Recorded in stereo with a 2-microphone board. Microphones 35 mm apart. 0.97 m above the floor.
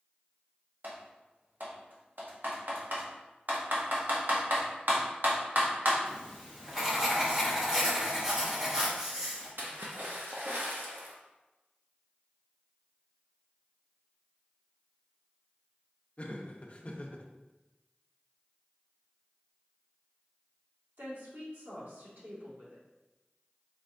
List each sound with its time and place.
0.8 s typing on a keyboard: 60° right (ahead or behind), 0.9 m
6.0 s writing: 15° right (ahead or behind), 0.9 m
9.6 s a splash: 70° right (ahead or behind), 0.8 m
16.2 s laughter: 35° left (ahead or behind), 0.6 m
21.0 s a woman speaking: 80° right, 1.8 m